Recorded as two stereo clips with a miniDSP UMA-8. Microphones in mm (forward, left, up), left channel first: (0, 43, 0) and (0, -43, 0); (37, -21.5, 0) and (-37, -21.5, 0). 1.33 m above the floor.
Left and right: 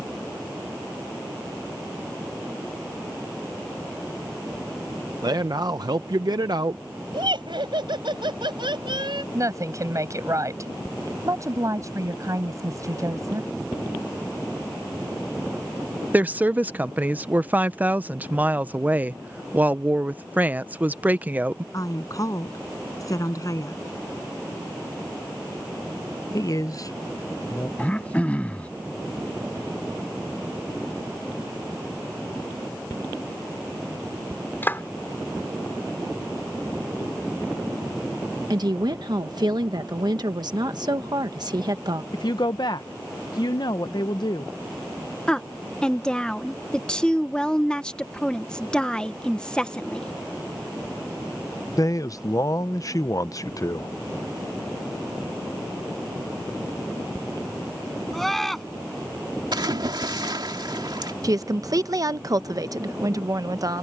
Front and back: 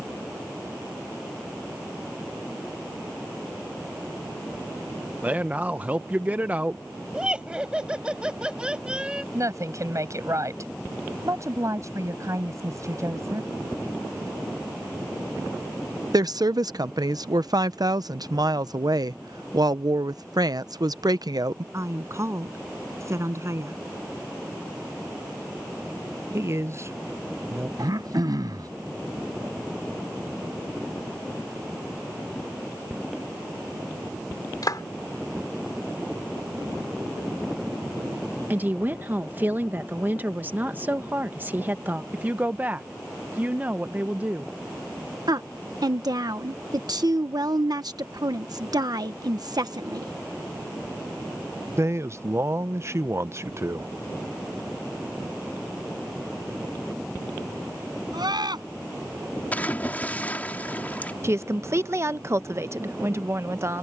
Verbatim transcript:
Then I'll help you get it out. Nothing can make it right. Much obliged for your kindness, Mister Joseph. Their service companies were five thousand miles away, while war with France was breaking out. "I am called," said Andrea. He is. And he went home feeling that the winter was not so hard as he had thought. If you go back, you know what they will do. Up and down, the two well-matched opponents die incessantly. Stay as long as she wants you to. She is completely uncultivated, Winterbourne went on.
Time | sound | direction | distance
5.2 | a man speaking | 115° right | ?
7.1 | laughter | 105° right | ?
9.3 | a woman speaking | 140° right | ?
11.2 | a woman speaking | 135° right | ?
16.1 | a woman speaking | 160° right | ?
21.7 | a woman speaking | 135° left | ?
26.3 | a man speaking | 130° left | ?
27.8 | throat clearing | 160° left | ?
34.6 | a clap | 25° left | ?
38.5 | a woman speaking | 120° right | ?
42.1 | a woman speaking | 115° left | ?
45.3 | a woman speaking | 170° left | ?
51.8 | a man speaking | 135° left | ?
58.1 | a scream | 175° left | ?
59.5 | a splash | 65° right | ?
61.2 | a woman speaking | 130° right | ?